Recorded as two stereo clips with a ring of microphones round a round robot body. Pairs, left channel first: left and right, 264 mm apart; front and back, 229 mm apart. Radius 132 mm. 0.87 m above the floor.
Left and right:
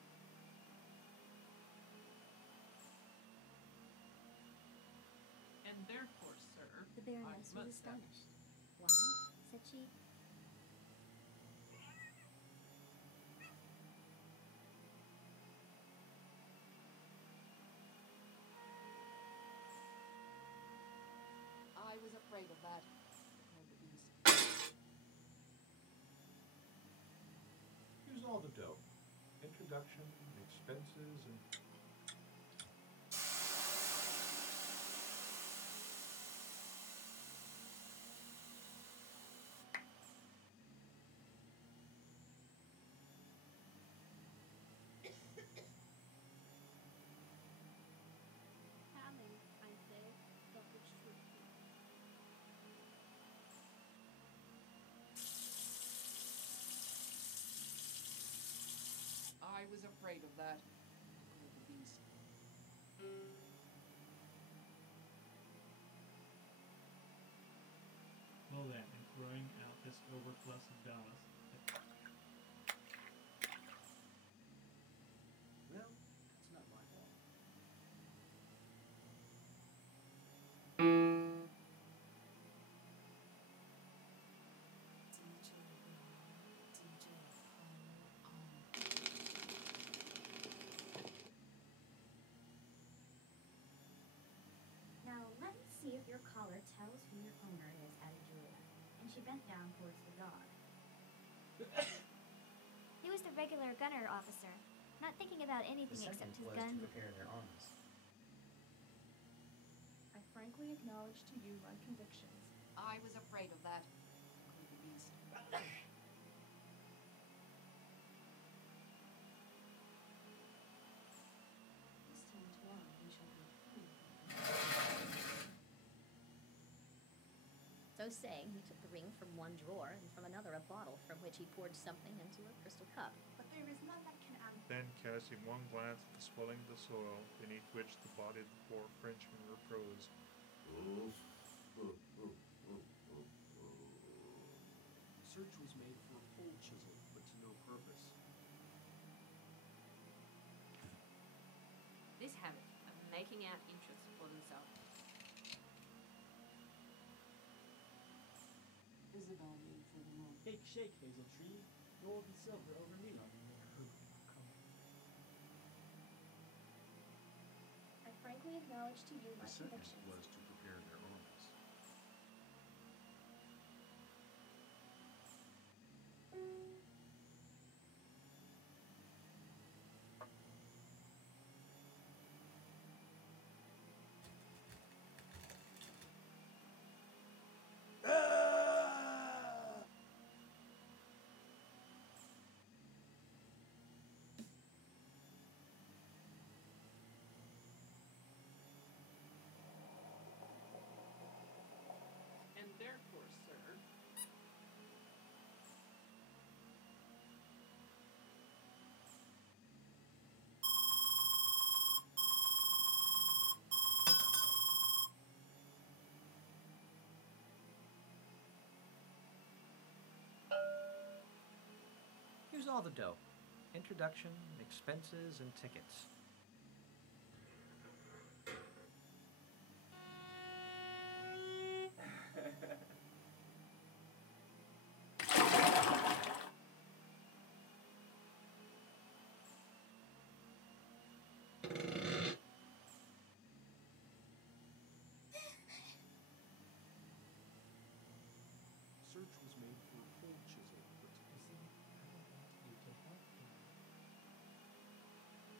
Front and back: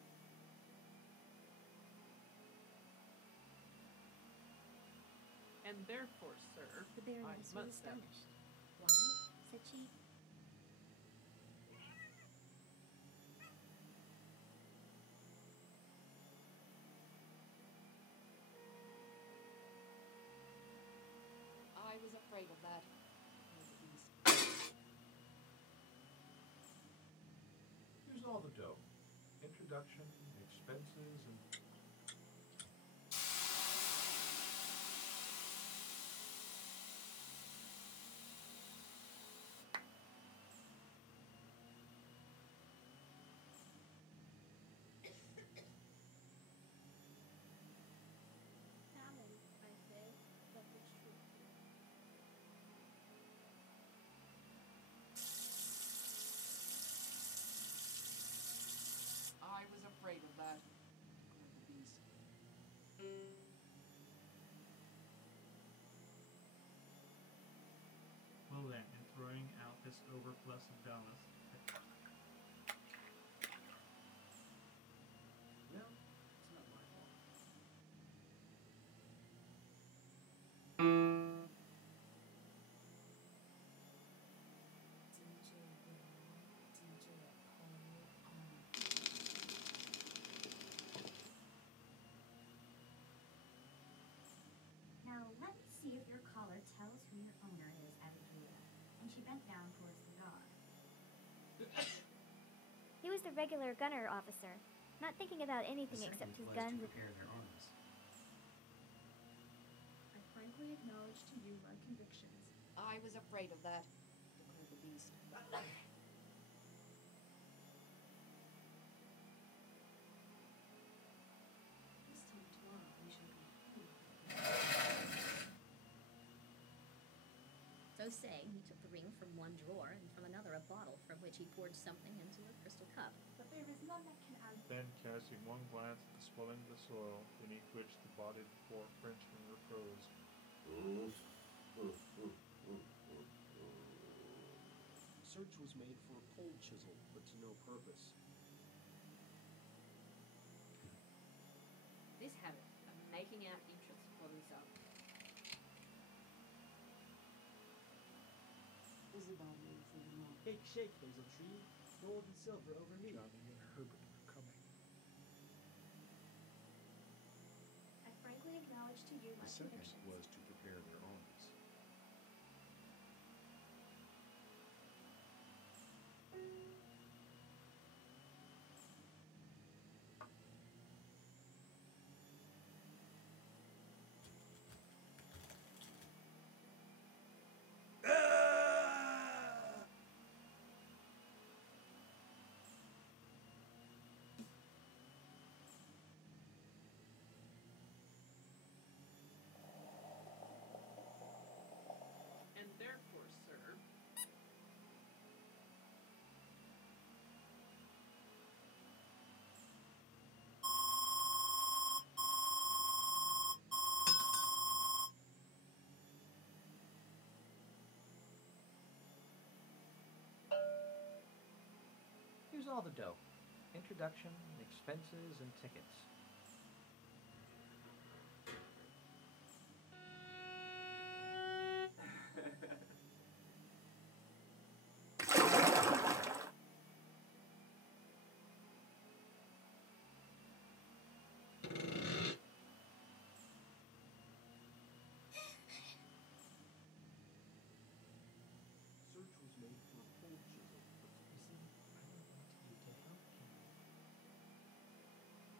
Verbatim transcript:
And therefore, sir, the Baroness was astonished. Why? Said she. I was afraid of that. Here's all the dough. Introduction, expenses, and... I was afraid of that. The beast. Well then, in throwing out this overplus of donuts. Well, it's not my fault. Let me see if your collar tells who your owner is, added Julia, and she bent down towards the dog. He was the regular gunner officer, not thinking about anything except his gun. To repair their arms. I frankly acknowledge to you my convictions. I was afraid of that, declared the beast. This time tomorrow we shall be free. So saying, he took the ring from one drawer and from another a bottle from which he poured something into a crystal cup. But there is none that can answer. Then, casting one glance at the swelling of the soil beneath which the body of the poor Frenchman reposed. Search was made for a pole chisel, but to no purpose. This habit of making out interests for themselves. Isabel made for the moon. Take shake, Hazel Tree. Gold and silver over me. Not even Herbert coming. I frankly acknowledge to you my convictions. The second was to prepare their arms. And therefore, sir, here's all the dough. Introduction, expenses, and tickets. Search was made for a pole chisel. You see, I don't want you to help him.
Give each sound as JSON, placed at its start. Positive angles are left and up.
{"t": 5.6, "sound": "a woman speaking", "azimuth_deg": 100, "distance_m": 1.2}
{"t": 7.0, "sound": "a woman speaking", "azimuth_deg": 140, "distance_m": 1.0}
{"t": 8.9, "sound": "a bell", "azimuth_deg": 160, "distance_m": 0.8}
{"t": 11.7, "sound": "a cat meowing", "azimuth_deg": 35, "distance_m": 2.0}
{"t": 18.5, "sound": "a flute", "azimuth_deg": -85, "distance_m": 0.8}
{"t": 21.8, "sound": "a woman speaking", "azimuth_deg": 35, "distance_m": 0.6}
{"t": 24.2, "sound": "breaking glass", "azimuth_deg": -45, "distance_m": 1.5}
{"t": 28.1, "sound": "a man speaking", "azimuth_deg": -40, "distance_m": 2.5}
{"t": 31.5, "sound": "chewing", "azimuth_deg": -35, "distance_m": 2.5}
{"t": 33.1, "sound": "a hiss", "azimuth_deg": -10, "distance_m": 0.8}
{"t": 39.7, "sound": "a clap", "azimuth_deg": 125, "distance_m": 0.7}
{"t": 45.0, "sound": "a cough", "azimuth_deg": -20, "distance_m": 2.0}
{"t": 48.9, "sound": "a woman speaking", "azimuth_deg": -125, "distance_m": 1.1}
{"t": 55.1, "sound": "a running tap", "azimuth_deg": 105, "distance_m": 1.3}
{"t": 59.4, "sound": "a woman speaking", "azimuth_deg": -145, "distance_m": 1.0}
{"t": 63.0, "sound": "a piano", "azimuth_deg": 45, "distance_m": 0.6}
{"t": 68.5, "sound": "a man speaking", "azimuth_deg": 30, "distance_m": 3.0}
{"t": 71.7, "sound": "a splash", "azimuth_deg": -140, "distance_m": 0.5}
{"t": 75.7, "sound": "a man speaking", "azimuth_deg": -140, "distance_m": 1.5}
{"t": 80.8, "sound": "a piano", "azimuth_deg": -145, "distance_m": 0.5}
{"t": 85.1, "sound": "a woman speaking", "azimuth_deg": -105, "distance_m": 1.5}
{"t": 88.7, "sound": "frying", "azimuth_deg": -5, "distance_m": 0.5}
{"t": 95.0, "sound": "a woman speaking", "azimuth_deg": -40, "distance_m": 2.5}
{"t": 101.6, "sound": "a sneeze", "azimuth_deg": -10, "distance_m": 1.3}
{"t": 103.0, "sound": "a woman speaking", "azimuth_deg": 85, "distance_m": 0.6}
{"t": 105.9, "sound": "a man speaking", "azimuth_deg": -10, "distance_m": 2.5}
{"t": 110.1, "sound": "a woman speaking", "azimuth_deg": 5, "distance_m": 1.2}
{"t": 112.8, "sound": "a woman speaking", "azimuth_deg": 60, "distance_m": 1.0}
{"t": 115.3, "sound": "a sneeze", "azimuth_deg": -55, "distance_m": 0.9}
{"t": 122.1, "sound": "a woman speaking", "azimuth_deg": 15, "distance_m": 2.5}
{"t": 124.3, "sound": "a sliding door", "azimuth_deg": 40, "distance_m": 2.0}
{"t": 128.0, "sound": "a woman speaking", "azimuth_deg": 180, "distance_m": 0.6}
{"t": 133.4, "sound": "a woman speaking", "azimuth_deg": -110, "distance_m": 1.4}
{"t": 134.7, "sound": "a man speaking", "azimuth_deg": -120, "distance_m": 0.6}
{"t": 140.7, "sound": "laughter", "azimuth_deg": 135, "distance_m": 1.5}
{"t": 145.2, "sound": "a man speaking", "azimuth_deg": 115, "distance_m": 1.2}
{"t": 150.7, "sound": "breathing", "azimuth_deg": -60, "distance_m": 0.6}
{"t": 152.2, "sound": "a woman speaking", "azimuth_deg": -55, "distance_m": 1.1}
{"t": 154.8, "sound": "scissors", "azimuth_deg": 100, "distance_m": 1.1}
{"t": 159.1, "sound": "a woman speaking", "azimuth_deg": 110, "distance_m": 1.9}
{"t": 160.4, "sound": "a man speaking", "azimuth_deg": 45, "distance_m": 0.9}
{"t": 163.1, "sound": "a man speaking", "azimuth_deg": 90, "distance_m": 1.1}
{"t": 168.0, "sound": "a woman speaking", "azimuth_deg": 0, "distance_m": 1.9}
{"t": 169.4, "sound": "a man speaking", "azimuth_deg": 55, "distance_m": 1.1}
{"t": 176.3, "sound": "a piano", "azimuth_deg": -155, "distance_m": 0.7}
{"t": 180.2, "sound": "a thud", "azimuth_deg": 15, "distance_m": 2.5}
{"t": 184.2, "sound": "a crack", "azimuth_deg": -40, "distance_m": 2.5}
{"t": 188.0, "sound": "a shout", "azimuth_deg": 160, "distance_m": 0.8}
{"t": 194.4, "sound": "a snare drum", "azimuth_deg": -40, "distance_m": 1.6}
{"t": 199.6, "sound": "boiling", "azimuth_deg": 55, "distance_m": 1.5}
{"t": 202.6, "sound": "a woman speaking", "azimuth_deg": 30, "distance_m": 2.0}
{"t": 204.2, "sound": "a squeak", "azimuth_deg": 30, "distance_m": 0.5}
{"t": 210.6, "sound": "an alarm", "azimuth_deg": -85, "distance_m": 1.5}
{"t": 214.1, "sound": "breaking glass", "azimuth_deg": 0, "distance_m": 2.0}
{"t": 220.5, "sound": "a bell", "azimuth_deg": -35, "distance_m": 2.5}
{"t": 222.5, "sound": "a man speaking", "azimuth_deg": -85, "distance_m": 0.6}
{"t": 227.3, "sound": "a cupboard door", "azimuth_deg": -35, "distance_m": 2.0}
{"t": 229.9, "sound": "a violin", "azimuth_deg": 85, "distance_m": 1.8}
{"t": 232.0, "sound": "laughter", "azimuth_deg": -35, "distance_m": 2.0}
{"t": 235.2, "sound": "a splash", "azimuth_deg": 100, "distance_m": 0.7}
{"t": 241.6, "sound": "sawing", "azimuth_deg": 0, "distance_m": 2.5}
{"t": 245.3, "sound": "a gasp", "azimuth_deg": 10, "distance_m": 2.5}
{"t": 249.0, "sound": "a man speaking", "azimuth_deg": -80, "distance_m": 0.6}
{"t": 251.3, "sound": "a man speaking", "azimuth_deg": 25, "distance_m": 2.5}